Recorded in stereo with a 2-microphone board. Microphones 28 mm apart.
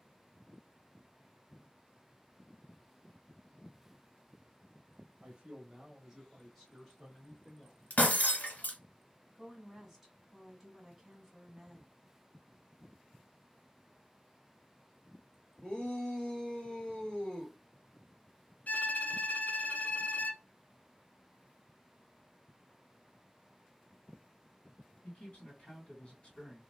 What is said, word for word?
I feel now as if I'd scarce done anything else. Go and rest while I do what I can for Ahmed. Ooh! He keeps an account of his experience.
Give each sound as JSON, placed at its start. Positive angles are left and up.
{"t": 5.2, "sound": "a man speaking", "side_deg": -25, "distance_m": 1.0}
{"t": 7.9, "sound": "breaking glass", "side_deg": 60, "distance_m": 1.1}
{"t": 9.3, "sound": "a woman speaking", "side_deg": -5, "distance_m": 1.8}
{"t": 15.6, "sound": "a shout", "side_deg": 25, "distance_m": 1.0}
{"t": 18.7, "sound": "a violin", "side_deg": 65, "distance_m": 0.6}
{"t": 25.0, "sound": "a man speaking", "side_deg": 40, "distance_m": 2.0}